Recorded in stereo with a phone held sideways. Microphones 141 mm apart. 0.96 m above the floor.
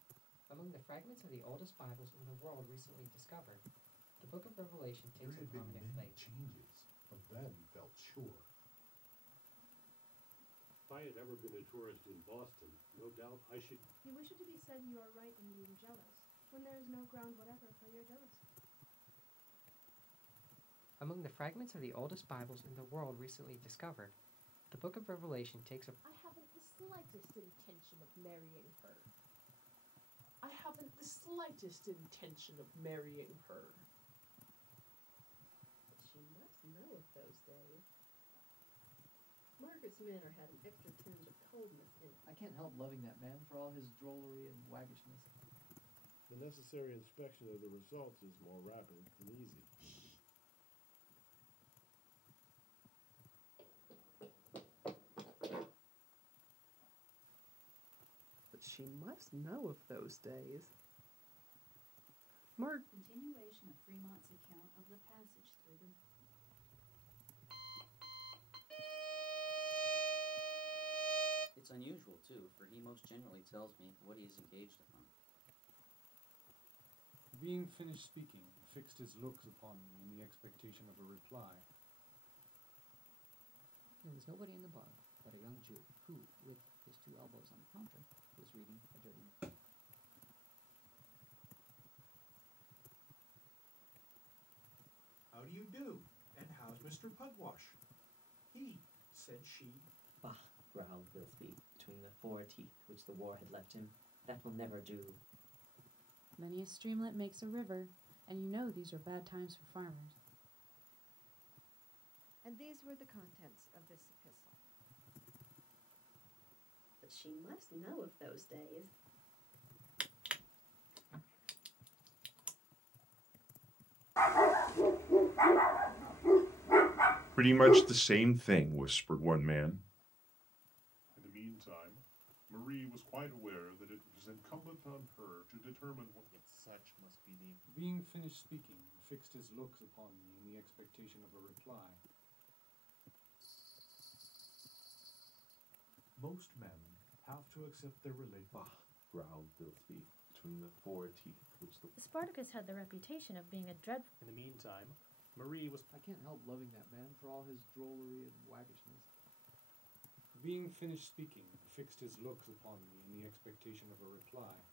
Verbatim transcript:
Among the fragments of the oldest Bibles in the world recently discovered, the Book of Revelation takes a prominent place. Changes. Of that he felt sure. If I had ever been a tourist in Boston, no doubt I should... You wish it to be said you are right in being jealous, when there is no ground whatever for your jealousy. Among the fragments of the oldest Bibles in the world recently discovered, the Book of Revelation takes a... I haven't the slightest intention of marrying her. I haven't the slightest intention of marrying her. But she must know of those days. Margaret's manner had an extra tinge of coldness in it. I can't help loving that man for all his drollery and waggishness. The necessary inspection of the results is more rapid and easy. But she must know of those days. Mark. Continuation of Fremont's account of the passage through the... It's unusual, too, for he most generally tells me what he is engaged upon. Being finished speaking, he fixed his looks upon me in the expectation of a reply. There was nobody in the bar but a young Jew who, with his two elbows on the counter, was reading a dirty book. How do you do? And how's Mister Pugwash? He, said she. Bah, growled Bilsby, between the four teeth which the war had left him. That will never do. Many a streamlet makes a river, and you know these are bad times for farmers. And these were the contents of this epistle. But she must know of those days. Pretty much the same thing, whispered one man. In the meantime, Marie was quite aware that it was incumbent on her to determine what such must be the... Being finished speaking, he fixed his looks upon me in the expectation of a reply. Most men have to accept their relation. Bah, growled Bilsby, between the four teeth which the... Spartacus had the reputation of being a dreadful... In the meantime, Marie was... I can't help loving that man for all his drollery and waggishness. Being finished speaking, he fixed his looks upon me in the expectation of a reply.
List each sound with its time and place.
0.5 s a man speaking: 35° left (ahead or behind), 1.5 m
5.2 s a man speaking: 30° left (ahead or behind), 1.6 m
10.9 s a man speaking: 15° left (ahead or behind), 2.5 m
14.0 s a woman speaking: 15° left (ahead or behind), 0.7 m
21.0 s a man speaking: 10° left (ahead or behind), 0.5 m
26.0 s a woman speaking: 30° right (ahead or behind), 0.5 m
30.4 s a woman speaking: 25° right (ahead or behind), 1.3 m
35.9 s a woman speaking: 75° left (ahead or behind), 0.7 m
42.3 s a man speaking: 10° left (ahead or behind), 1.6 m
46.3 s a man speaking: 65° left (ahead or behind), 0.7 m
49.8 s breathing: 5° right (ahead or behind), 2.5 m
53.6 s running footsteps: 30° left (ahead or behind), 1.7 m; by 55.7 s 5° right (ahead or behind), 2 m
58.5 s a woman speaking: 20° right (ahead or behind), 0.5 m
62.9 s a woman speaking: centre (ahead or behind), 1.7 m
66.0 s an alarm clock: 5° right (ahead or behind), 1.7 m
68.7 s a violin: 5° left (ahead or behind), 1.3 m
71.6 s a man speaking: 30° left (ahead or behind), 0.9 m
77.3 s a man speaking: 35° right (ahead or behind), 0.8 m
84.0 s a man speaking: 30° right (ahead or behind), 0.6 m
89.4 s a thud: 10° right (ahead or behind), 2 m
95.3 s a man speaking: 20° left (ahead or behind), 2.0 m
100.2 s a man speaking: 50° right (ahead or behind), 1.1 m
106.4 s a woman speaking: 30° right (ahead or behind), 0.6 m
112.4 s a woman speaking: centre (ahead or behind), 0.6 m
117.0 s a woman speaking: 5° right (ahead or behind), 1.8 m
120.0 s crushing: 10° right (ahead or behind), 0.6 m
124.2 s a dog barking: 20° left (ahead or behind), 0.7 m
127.4 s a man speaking: centre (ahead or behind), 0.8 m
131.2 s a man speaking: 5° right (ahead or behind), 2.0 m
136.3 s a man speaking: 75° right (ahead or behind), 0.8 m
137.7 s a man speaking: 40° right (ahead or behind), 1.0 m
143.4 s a bell: 5° right (ahead or behind), 2.5 m
146.2 s a man speaking: 25° left (ahead or behind), 1.5 m
148.5 s a man speaking: 10° left (ahead or behind), 0.8 m
152.0 s a woman speaking: 10° left (ahead or behind), 0.5 m
154.2 s a man speaking: 25° left (ahead or behind), 0.7 m
155.9 s a man speaking: 10° right (ahead or behind), 0.8 m
160.3 s a man speaking: 55° right (ahead or behind), 1.0 m